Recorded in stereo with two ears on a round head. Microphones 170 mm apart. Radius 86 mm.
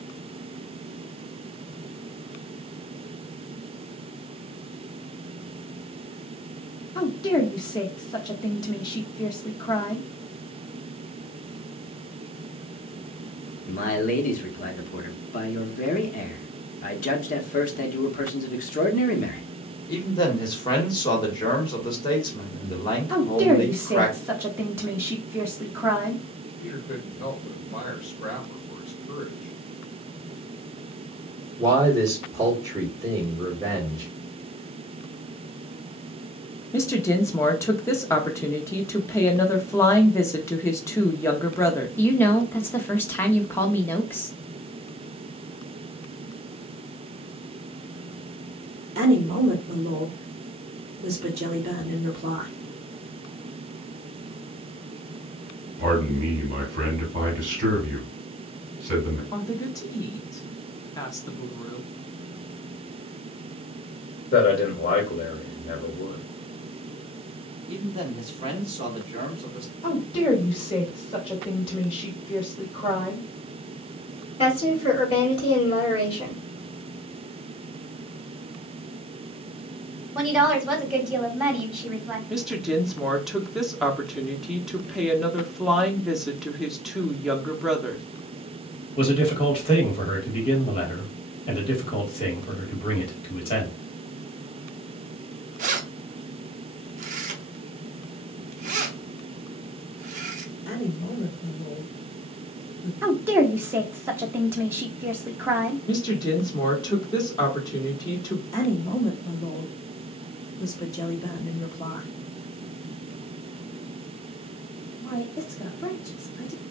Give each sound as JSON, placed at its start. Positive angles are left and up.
{"t": 7.0, "sound": "a woman speaking", "side_deg": 20, "distance_m": 0.6}
{"t": 13.7, "sound": "a man speaking", "side_deg": 45, "distance_m": 0.9}
{"t": 19.9, "sound": "a man speaking", "side_deg": 25, "distance_m": 1.2}
{"t": 23.1, "sound": "a woman speaking", "side_deg": -10, "distance_m": 1.1}
{"t": 26.6, "sound": "a man speaking", "side_deg": 45, "distance_m": 1.5}
{"t": 31.6, "sound": "a man speaking", "side_deg": -20, "distance_m": 2.0}
{"t": 36.7, "sound": "a woman speaking", "side_deg": 15, "distance_m": 0.6}
{"t": 42.0, "sound": "a woman speaking", "side_deg": 10, "distance_m": 0.7}
{"t": 49.0, "sound": "a woman speaking", "side_deg": -30, "distance_m": 1.0}
{"t": 55.8, "sound": "a man speaking", "side_deg": -40, "distance_m": 2.5}
{"t": 59.3, "sound": "a woman speaking", "side_deg": 20, "distance_m": 0.8}
{"t": 64.3, "sound": "a man speaking", "side_deg": 45, "distance_m": 1.7}
{"t": 67.7, "sound": "a man speaking", "side_deg": -30, "distance_m": 1.2}
{"t": 69.8, "sound": "a woman speaking", "side_deg": 30, "distance_m": 2.5}
{"t": 74.4, "sound": "a woman speaking", "side_deg": 30, "distance_m": 1.9}
{"t": 80.2, "sound": "a woman speaking", "side_deg": -5, "distance_m": 1.3}
{"t": 82.3, "sound": "a woman speaking", "side_deg": 0, "distance_m": 0.8}
{"t": 89.0, "sound": "a man speaking", "side_deg": 30, "distance_m": 1.3}
{"t": 95.6, "sound": "keys jangling", "side_deg": -40, "distance_m": 0.6}
{"t": 100.7, "sound": "a woman speaking", "side_deg": 30, "distance_m": 2.0}
{"t": 103.0, "sound": "a woman speaking", "side_deg": -10, "distance_m": 0.7}
{"t": 105.9, "sound": "a woman speaking", "side_deg": 25, "distance_m": 1.3}
{"t": 108.5, "sound": "a woman speaking", "side_deg": 20, "distance_m": 0.9}
{"t": 115.0, "sound": "a woman speaking", "side_deg": 15, "distance_m": 0.8}